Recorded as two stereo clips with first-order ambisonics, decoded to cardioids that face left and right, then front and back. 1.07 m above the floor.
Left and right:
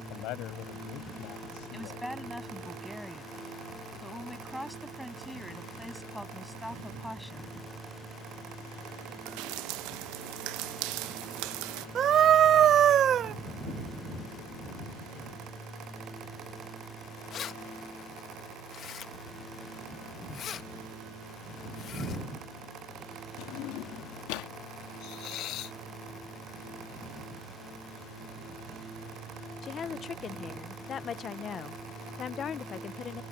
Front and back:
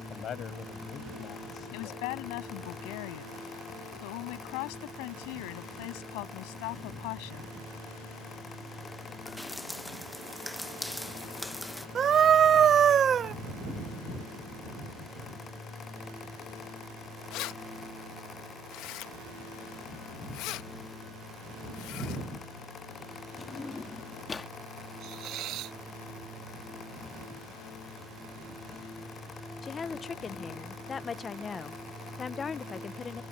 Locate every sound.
0.1 s a man speaking: 60° left
1.7 s a woman speaking: 5° left
9.3 s dripping: 90° right
11.9 s a scream: 135° right
17.3 s keys jangling: 35° left
23.4 s a drawer: 75° left
25.0 s a hiss: 135° left
29.6 s a woman speaking: 55° left